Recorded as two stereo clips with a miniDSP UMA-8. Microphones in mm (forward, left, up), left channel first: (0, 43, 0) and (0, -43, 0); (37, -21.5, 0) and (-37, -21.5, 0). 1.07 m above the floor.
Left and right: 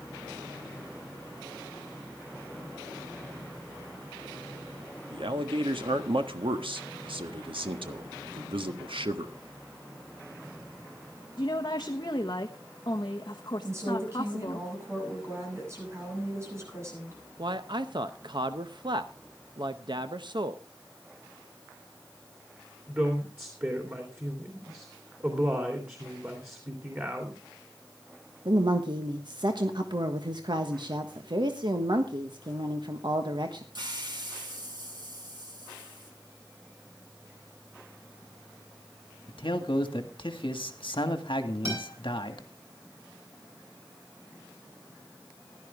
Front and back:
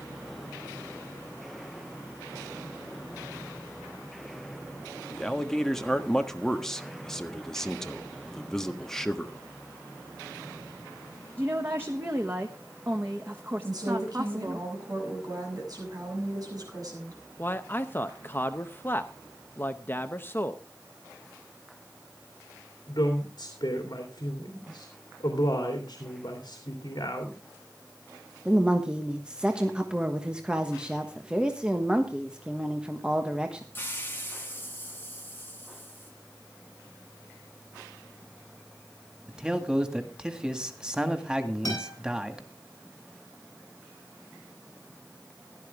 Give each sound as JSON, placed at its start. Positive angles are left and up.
{"t": 5.1, "sound": "a man speaking", "azimuth_deg": -85, "distance_m": 1.3}
{"t": 11.4, "sound": "a woman speaking", "azimuth_deg": 125, "distance_m": 1.1}
{"t": 13.6, "sound": "a woman speaking", "azimuth_deg": -145, "distance_m": 7.0}
{"t": 17.4, "sound": "a man speaking", "azimuth_deg": -60, "distance_m": 0.7}
{"t": 22.9, "sound": "a woman speaking", "azimuth_deg": -25, "distance_m": 3.0}
{"t": 28.4, "sound": "a woman speaking", "azimuth_deg": -105, "distance_m": 1.3}
{"t": 33.8, "sound": "a hiss", "azimuth_deg": -60, "distance_m": 2.5}
{"t": 39.3, "sound": "a man speaking", "azimuth_deg": 100, "distance_m": 1.9}
{"t": 41.6, "sound": "a guitar", "azimuth_deg": -40, "distance_m": 7.5}